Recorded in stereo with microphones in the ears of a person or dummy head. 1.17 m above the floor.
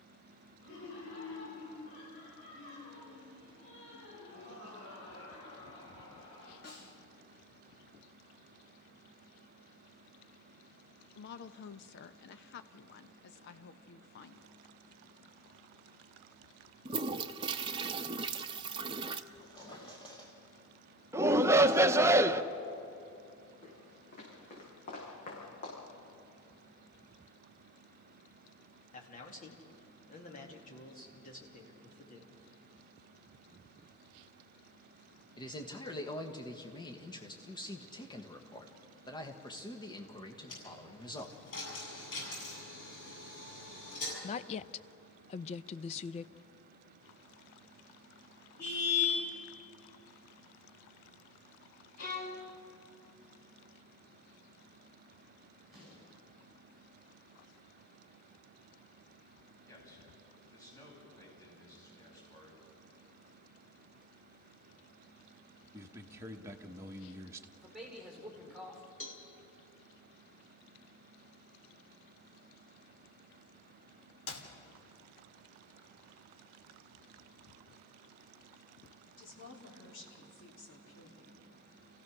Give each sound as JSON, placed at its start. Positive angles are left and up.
{"t": 0.6, "sound": "laughter", "side_deg": 55, "distance_m": 10.0}
{"t": 6.6, "sound": "a snare drum", "side_deg": 55, "distance_m": 2.5}
{"t": 11.2, "sound": "a woman speaking", "side_deg": 60, "distance_m": 0.8}
{"t": 16.9, "sound": "a toilet flushing", "side_deg": -30, "distance_m": 0.7}
{"t": 19.3, "sound": "a squeak", "side_deg": 25, "distance_m": 3.0}
{"t": 21.1, "sound": "a shout", "side_deg": -15, "distance_m": 0.9}
{"t": 23.6, "sound": "footsteps", "side_deg": 50, "distance_m": 7.5}
{"t": 28.9, "sound": "a man speaking", "side_deg": 40, "distance_m": 2.0}
{"t": 35.4, "sound": "a man speaking", "side_deg": 20, "distance_m": 1.6}
{"t": 40.5, "sound": "a dropped coin", "side_deg": 85, "distance_m": 8.5}
{"t": 44.2, "sound": "a woman speaking", "side_deg": 35, "distance_m": 0.6}
{"t": 48.6, "sound": "a car horn", "side_deg": 55, "distance_m": 8.5}
{"t": 52.0, "sound": "a violin", "side_deg": 60, "distance_m": 3.0}
{"t": 55.7, "sound": "an explosion", "side_deg": 0, "distance_m": 8.5}
{"t": 59.7, "sound": "a man speaking", "side_deg": 15, "distance_m": 7.0}
{"t": 65.7, "sound": "a man speaking", "side_deg": -20, "distance_m": 0.9}
{"t": 67.6, "sound": "a man speaking", "side_deg": 0, "distance_m": 5.0}
{"t": 69.0, "sound": "a cowbell", "side_deg": 40, "distance_m": 1.1}
{"t": 74.3, "sound": "a clap", "side_deg": 75, "distance_m": 2.5}
{"t": 79.2, "sound": "a woman speaking", "side_deg": 65, "distance_m": 3.0}